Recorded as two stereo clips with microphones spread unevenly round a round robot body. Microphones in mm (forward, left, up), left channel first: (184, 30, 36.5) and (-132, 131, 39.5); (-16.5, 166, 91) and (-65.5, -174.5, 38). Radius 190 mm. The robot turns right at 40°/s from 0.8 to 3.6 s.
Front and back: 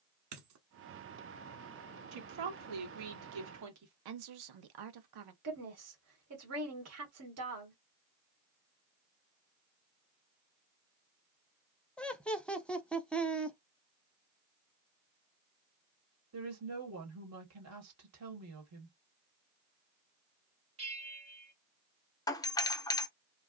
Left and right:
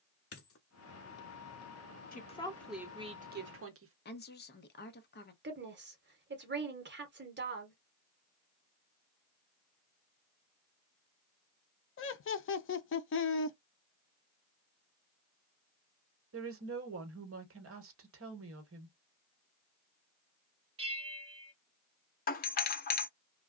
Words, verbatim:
She promptly agreed to give twenty answers on the art of carrot. Goodness, it's raining cats and dogs. There is no one whom I can ask to tell me of him.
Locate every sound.
0.3 s a dropped coin: 130° left, 1.1 m
2.1 s a woman speaking: 150° left, 1.0 m; by 3.9 s 150° right, 1.0 m
4.0 s a woman speaking: 145° left, 0.8 m
5.4 s a woman speaking: 150° right, 1.1 m
12.0 s laughter: 65° left, 0.6 m
16.3 s a woman speaking: 150° right, 1.2 m
20.8 s a bell: 140° right, 0.9 m
22.3 s a doorbell: 40° left, 0.5 m